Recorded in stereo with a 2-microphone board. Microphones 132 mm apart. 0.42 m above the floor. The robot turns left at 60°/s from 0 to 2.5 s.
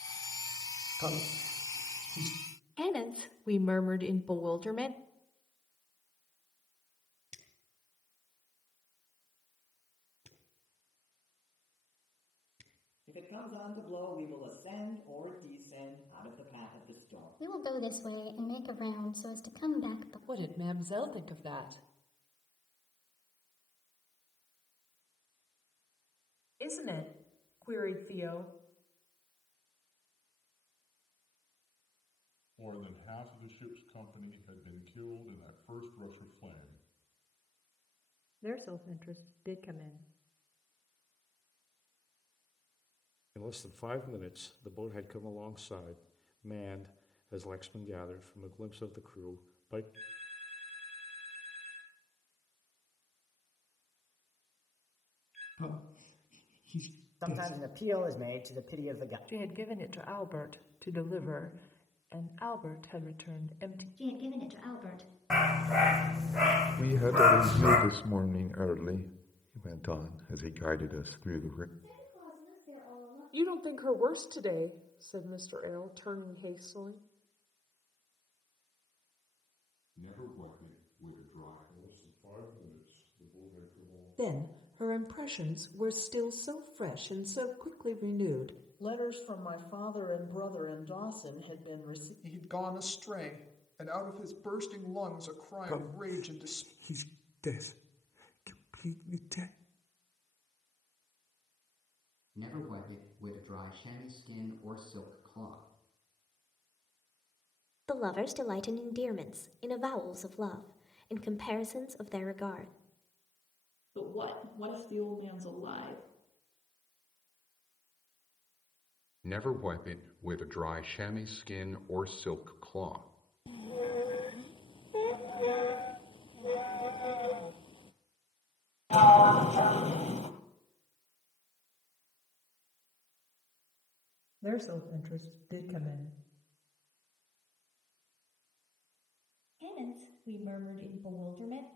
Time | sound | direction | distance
1.0 | a man speaking | 30° right (ahead or behind) | 2.5 m
2.8 | a woman speaking | 5° left (ahead or behind) | 1.0 m
7.3 | a finger snap | 60° right (ahead or behind) | 3 m
13.1 | a man speaking | 50° left (ahead or behind) | 8 m
17.4 | a woman speaking | 35° left (ahead or behind) | 1.8 m
20.3 | a woman speaking | 40° right (ahead or behind) | 1.4 m
26.6 | a woman speaking | 20° left (ahead or behind) | 2.5 m
32.6 | a man speaking | 50° left (ahead or behind) | 2.5 m
38.4 | a woman speaking | 10° right (ahead or behind) | 0.8 m
43.4 | a man speaking | centre (ahead or behind) | 0.8 m
49.9 | a phone ringing | 5° left (ahead or behind) | 7.5 m
55.6 | a man speaking | 70° left (ahead or behind) | 4 m
57.2 | a man speaking | 25° right (ahead or behind) | 1.4 m
59.3 | a woman speaking | 15° left (ahead or behind) | 1.4 m
64.0 | a woman speaking | 5° left (ahead or behind) | 6.5 m
65.3 | a dog barking | 5° right (ahead or behind) | 8.5 m
66.8 | a man speaking | 10° left (ahead or behind) | 1.1 m
71.8 | a woman speaking | 50° right (ahead or behind) | 6.5 m
73.3 | a woman speaking | 35° right (ahead or behind) | 1.1 m
80.0 | a man speaking | 60° left (ahead or behind) | 3.5 m
81.7 | a man speaking | 15° left (ahead or behind) | 8 m
84.2 | a woman speaking | 40° right (ahead or behind) | 1.3 m
88.8 | a woman speaking | 45° left (ahead or behind) | 2 m
92.2 | a woman speaking | 5° right (ahead or behind) | 2.5 m
95.7 | a man speaking | 20° left (ahead or behind) | 0.9 m
102.3 | a man speaking | 35° right (ahead or behind) | 4 m
107.9 | a woman speaking | 5° left (ahead or behind) | 1.3 m
114.0 | a woman speaking | 50° left (ahead or behind) | 4.5 m
119.2 | a man speaking | 10° left (ahead or behind) | 1.2 m
123.5 | a squeak | 40° left (ahead or behind) | 0.9 m
128.9 | a sliding door | 65° left (ahead or behind) | 1.4 m
134.4 | a woman speaking | 30° right (ahead or behind) | 2.0 m
139.6 | a woman speaking | 65° right (ahead or behind) | 1.7 m